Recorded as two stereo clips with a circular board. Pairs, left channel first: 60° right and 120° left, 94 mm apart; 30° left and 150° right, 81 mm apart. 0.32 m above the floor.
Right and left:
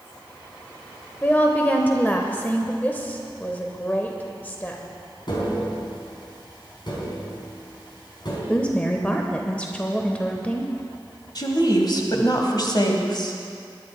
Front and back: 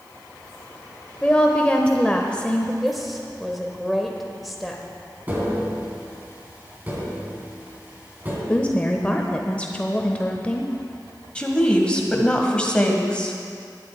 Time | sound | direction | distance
1.2 | a woman speaking | 25° right | 0.9 m
2.8 | a woman speaking | 65° right | 1.1 m
5.3 | tapping | 85° right | 3 m
8.5 | a woman speaking | 10° right | 0.9 m
11.3 | a woman speaking | 45° right | 1.8 m